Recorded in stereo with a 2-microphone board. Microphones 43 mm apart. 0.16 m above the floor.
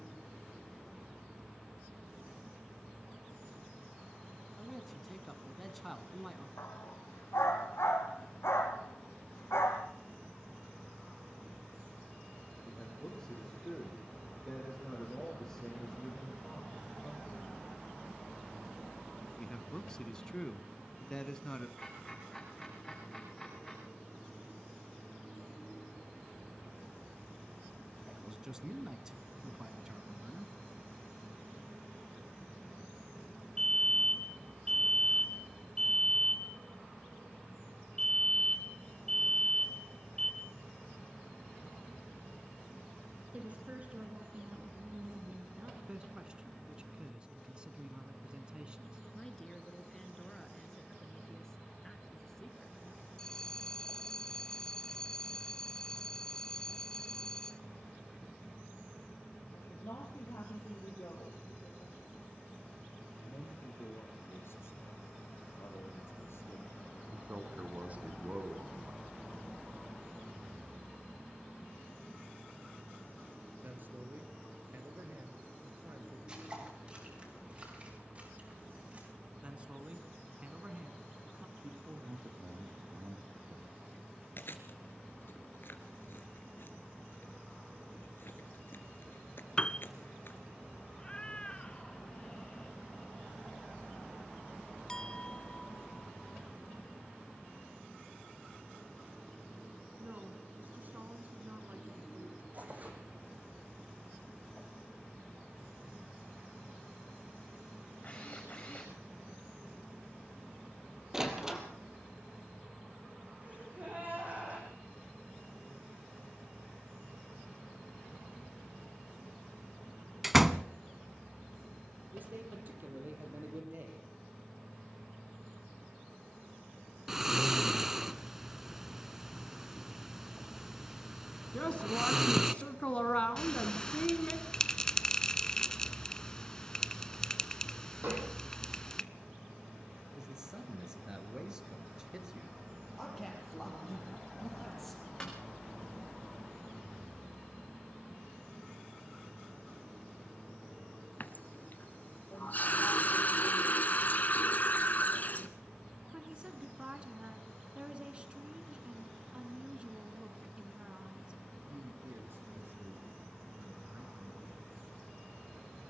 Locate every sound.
4.6 s a man speaking: 5° left (ahead or behind), 1.1 m
6.6 s a dog barking: 80° left, 3 m
12.7 s a man speaking: 15° left (ahead or behind), 6.5 m
19.4 s a man speaking: 20° left (ahead or behind), 1.0 m
21.8 s ticking: 10° left (ahead or behind), 8.5 m
28.1 s a man speaking: 15° right (ahead or behind), 1.6 m
33.6 s a fire alarm: 20° left (ahead or behind), 2 m
43.3 s a woman speaking: 35° right (ahead or behind), 2.5 m
45.9 s a man speaking: 20° right (ahead or behind), 1.4 m
49.1 s a woman speaking: 10° left (ahead or behind), 1.7 m
53.2 s a bell: 20° left (ahead or behind), 0.5 m
59.5 s a woman speaking: 65° left (ahead or behind), 4 m
63.2 s a man speaking: 65° left (ahead or behind), 4 m
67.1 s a man speaking: 35° right (ahead or behind), 1.9 m
73.6 s a man speaking: 50° right (ahead or behind), 2.5 m
76.3 s footsteps: 20° right (ahead or behind), 8.5 m; by 79.1 s 35° right (ahead or behind), 10.5 m
79.4 s a man speaking: 30° right (ahead or behind), 1.9 m
81.6 s a man speaking: 45° right (ahead or behind), 4 m
84.4 s chewing: 55° left (ahead or behind), 2.5 m
89.6 s a piano: 20° left (ahead or behind), 0.5 m
91.0 s a cat meowing: 25° left (ahead or behind), 1.0 m
94.9 s a clink: 20° left (ahead or behind), 0.9 m
100.0 s a woman speaking: 40° right (ahead or behind), 2 m
102.5 s tearing paper: 40° right (ahead or behind), 3 m
108.0 s a drill: 35° left (ahead or behind), 6.5 m
111.1 s a door slam: 10° right (ahead or behind), 3 m
113.4 s a gasp: 40° right (ahead or behind), 8 m
120.2 s a door slam: 5° right (ahead or behind), 0.8 m
122.1 s a man speaking: 45° right (ahead or behind), 6 m
127.1 s snoring: 10° right (ahead or behind), 1.0 m
131.5 s a woman speaking: 30° left (ahead or behind), 1.2 m
133.4 s a bell: 15° left (ahead or behind), 0.8 m
138.0 s a gunshot: 55° right (ahead or behind), 7 m
140.1 s a man speaking: 15° right (ahead or behind), 3 m
143.0 s a man speaking: 5° left (ahead or behind), 5 m
145.2 s a snare drum: 20° left (ahead or behind), 4.5 m
151.2 s a running tap: 45° left (ahead or behind), 1.2 m
156.1 s a woman speaking: 25° right (ahead or behind), 1.9 m
161.7 s a man speaking: 55° right (ahead or behind), 3 m